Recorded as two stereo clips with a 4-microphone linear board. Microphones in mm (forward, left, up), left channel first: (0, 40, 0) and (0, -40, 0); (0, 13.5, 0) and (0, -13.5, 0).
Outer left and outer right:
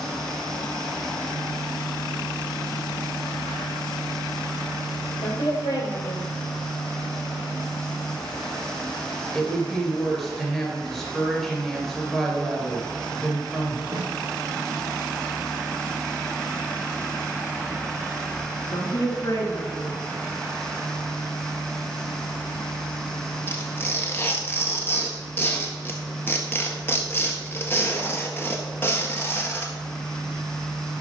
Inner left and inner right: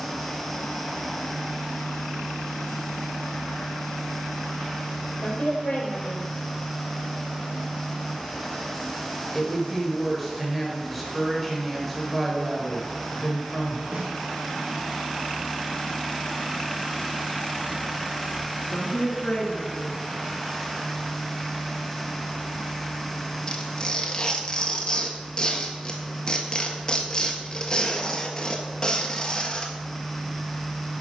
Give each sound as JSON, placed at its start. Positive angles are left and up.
{"t": 5.2, "sound": "a woman speaking", "side_deg": 50, "distance_m": 3.5}
{"t": 9.3, "sound": "a woman speaking", "side_deg": 0, "distance_m": 3.0}
{"t": 13.9, "sound": "a snare drum", "side_deg": -60, "distance_m": 4.5}
{"t": 18.7, "sound": "a woman speaking", "side_deg": 45, "distance_m": 2.0}
{"t": 23.5, "sound": "tearing paper", "side_deg": 25, "distance_m": 1.3}